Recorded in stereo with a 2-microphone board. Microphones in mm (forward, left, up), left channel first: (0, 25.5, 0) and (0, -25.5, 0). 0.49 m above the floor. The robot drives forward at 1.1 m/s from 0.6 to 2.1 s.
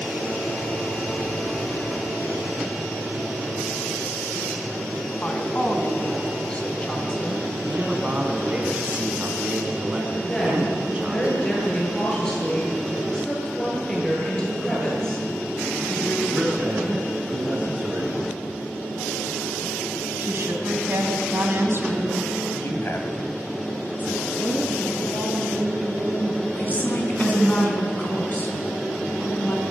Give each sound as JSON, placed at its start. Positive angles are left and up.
{"t": 5.2, "sound": "a woman speaking", "side_deg": 20, "distance_m": 3.5}
{"t": 7.7, "sound": "a man speaking", "side_deg": -25, "distance_m": 4.5}
{"t": 10.3, "sound": "a woman speaking", "side_deg": 15, "distance_m": 9.5}
{"t": 16.2, "sound": "a man speaking", "side_deg": -30, "distance_m": 5.5}
{"t": 20.2, "sound": "a woman speaking", "side_deg": -50, "distance_m": 3.0}
{"t": 22.5, "sound": "a man speaking", "side_deg": 50, "distance_m": 3.0}
{"t": 24.3, "sound": "a woman speaking", "side_deg": -70, "distance_m": 4.0}
{"t": 26.5, "sound": "a woman speaking", "side_deg": 35, "distance_m": 4.5}